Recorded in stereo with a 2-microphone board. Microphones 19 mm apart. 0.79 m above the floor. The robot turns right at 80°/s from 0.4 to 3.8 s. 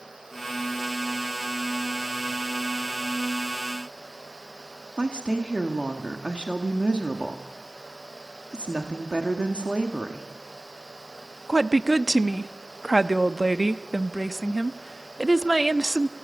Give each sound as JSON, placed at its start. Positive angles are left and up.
{"t": 5.0, "sound": "a woman speaking", "side_deg": -60, "distance_m": 1.6}
{"t": 11.5, "sound": "a woman speaking", "side_deg": -20, "distance_m": 0.8}